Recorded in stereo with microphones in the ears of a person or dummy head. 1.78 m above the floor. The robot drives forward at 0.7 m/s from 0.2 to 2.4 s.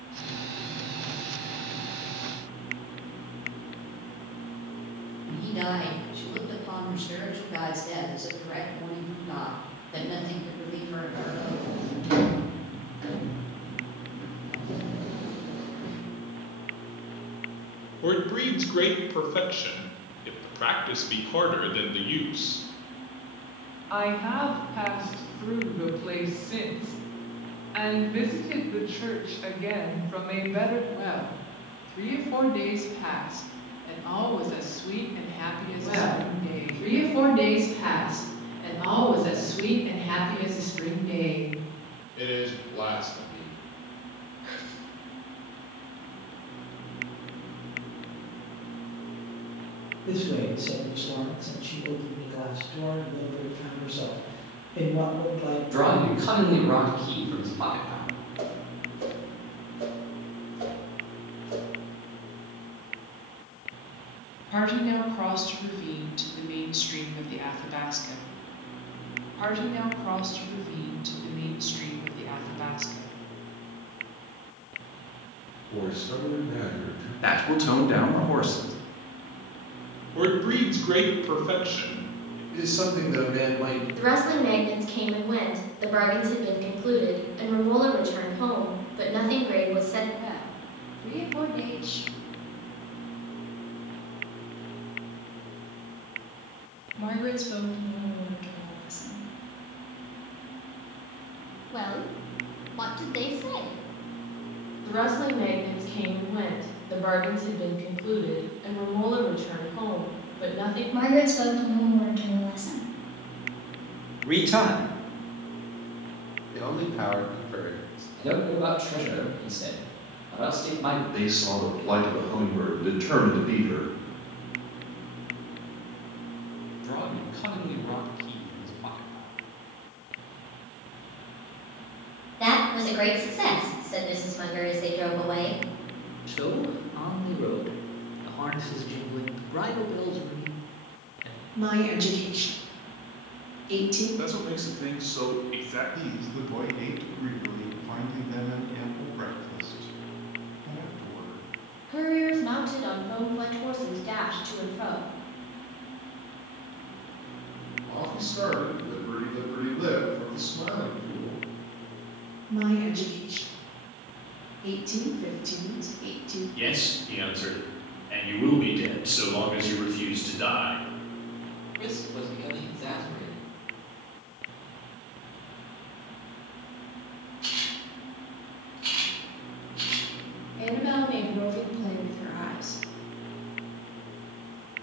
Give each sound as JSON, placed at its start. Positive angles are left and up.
{"t": 5.3, "sound": "a woman speaking", "side_deg": 15, "distance_m": 0.9}
{"t": 11.2, "sound": "a sliding door", "side_deg": -40, "distance_m": 0.8}
{"t": 18.0, "sound": "a man speaking", "side_deg": 55, "distance_m": 0.6}
{"t": 23.9, "sound": "a woman speaking", "side_deg": 0, "distance_m": 0.9}
{"t": 30.9, "sound": "a woman speaking", "side_deg": 75, "distance_m": 0.7}
{"t": 35.8, "sound": "a woman speaking", "side_deg": 45, "distance_m": 1.7}
{"t": 42.2, "sound": "a man speaking", "side_deg": 55, "distance_m": 0.9}
{"t": 44.4, "sound": "whispering", "side_deg": -70, "distance_m": 1.1}
{"t": 50.1, "sound": "a man speaking", "side_deg": 40, "distance_m": 1.0}
{"t": 55.7, "sound": "a man speaking", "side_deg": -10, "distance_m": 1.8}
{"t": 58.4, "sound": "a whoosh", "side_deg": -45, "distance_m": 0.8}
{"t": 64.5, "sound": "a woman speaking", "side_deg": 50, "distance_m": 0.8}
{"t": 69.4, "sound": "a woman speaking", "side_deg": -70, "distance_m": 1.0}
{"t": 75.7, "sound": "a man speaking", "side_deg": 55, "distance_m": 1.4}
{"t": 77.2, "sound": "a man speaking", "side_deg": 65, "distance_m": 0.6}
{"t": 80.2, "sound": "a man speaking", "side_deg": -30, "distance_m": 0.8}
{"t": 82.5, "sound": "a man speaking", "side_deg": -10, "distance_m": 1.0}
{"t": 84.0, "sound": "a woman speaking", "side_deg": -60, "distance_m": 1.4}
{"t": 90.1, "sound": "a woman speaking", "side_deg": -10, "distance_m": 0.7}
{"t": 91.8, "sound": "whispering", "side_deg": 25, "distance_m": 0.5}
{"t": 97.0, "sound": "a woman speaking", "side_deg": 45, "distance_m": 0.6}
{"t": 101.7, "sound": "a woman speaking", "side_deg": 20, "distance_m": 0.6}
{"t": 104.8, "sound": "a woman speaking", "side_deg": 25, "distance_m": 1.2}
{"t": 110.9, "sound": "a woman speaking", "side_deg": -10, "distance_m": 1.4}
{"t": 114.2, "sound": "a man speaking", "side_deg": 0, "distance_m": 0.6}
{"t": 116.5, "sound": "a man speaking", "side_deg": 20, "distance_m": 0.6}
{"t": 118.2, "sound": "a man speaking", "side_deg": -25, "distance_m": 1.2}
{"t": 121.1, "sound": "a man speaking", "side_deg": 0, "distance_m": 1.7}
{"t": 126.8, "sound": "a man speaking", "side_deg": 50, "distance_m": 0.8}
{"t": 132.4, "sound": "a woman speaking", "side_deg": 15, "distance_m": 0.9}
{"t": 136.3, "sound": "a man speaking", "side_deg": 60, "distance_m": 0.5}
{"t": 141.6, "sound": "a woman speaking", "side_deg": -35, "distance_m": 1.1}
{"t": 144.2, "sound": "a man speaking", "side_deg": -35, "distance_m": 0.7}
{"t": 145.9, "sound": "a man speaking", "side_deg": -65, "distance_m": 0.8}
{"t": 151.9, "sound": "a woman speaking", "side_deg": 30, "distance_m": 0.8}
{"t": 157.9, "sound": "a man speaking", "side_deg": -70, "distance_m": 1.4}
{"t": 162.5, "sound": "a woman speaking", "side_deg": -35, "distance_m": 0.7}
{"t": 166.6, "sound": "a man speaking", "side_deg": 10, "distance_m": 1.1}
{"t": 171.8, "sound": "a man speaking", "side_deg": 40, "distance_m": 1.5}
{"t": 177.4, "sound": "a camera shutter", "side_deg": -40, "distance_m": 0.6}
{"t": 180.6, "sound": "a woman speaking", "side_deg": 70, "distance_m": 1.3}